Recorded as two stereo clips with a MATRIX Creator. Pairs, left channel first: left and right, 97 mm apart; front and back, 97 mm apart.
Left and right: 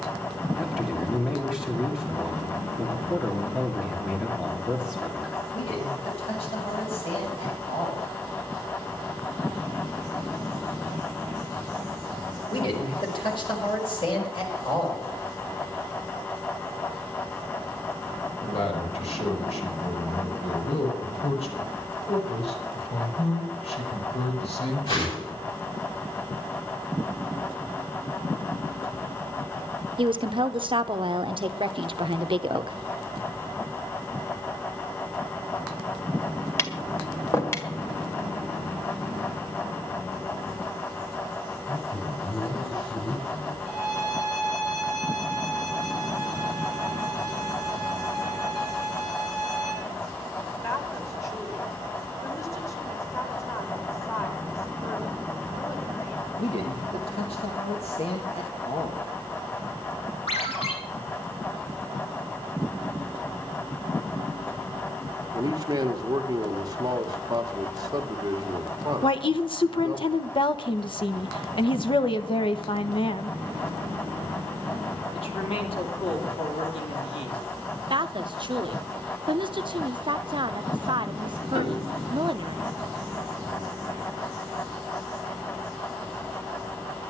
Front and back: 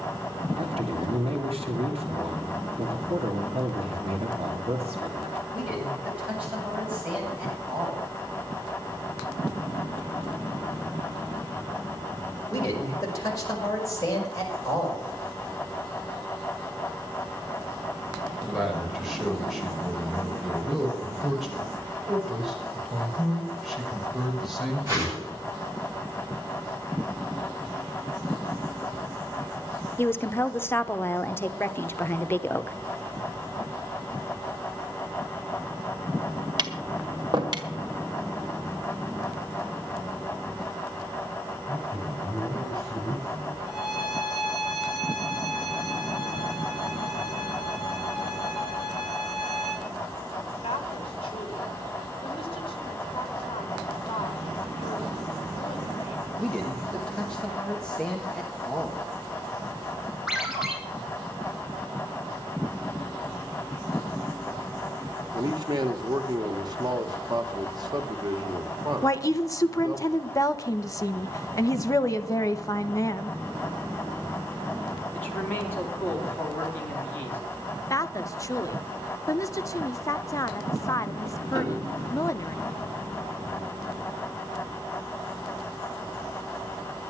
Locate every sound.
0.6 s a man speaking: 165° left, 1.6 m
5.5 s a man speaking: 105° left, 9 m
12.5 s a man speaking: 55° left, 5 m
18.4 s a man speaking: 90° left, 5 m
24.9 s a whoosh: 120° left, 9.5 m
30.0 s a woman speaking: 65° right, 0.8 m
36.6 s tapping: 145° left, 1.6 m
41.7 s a man speaking: 135° left, 6.5 m
43.7 s a violin: 45° left, 7 m
50.6 s a woman speaking: 30° left, 3 m
56.4 s a man speaking: 80° left, 1.8 m
60.3 s a ringtone: 95° left, 4.5 m
65.3 s a man speaking: 135° right, 1.4 m
69.0 s a woman speaking: 55° left, 1.0 m
75.1 s a man speaking: 70° left, 3.5 m
77.9 s a woman speaking: 55° right, 0.7 m
81.5 s a piano: 130° left, 2.5 m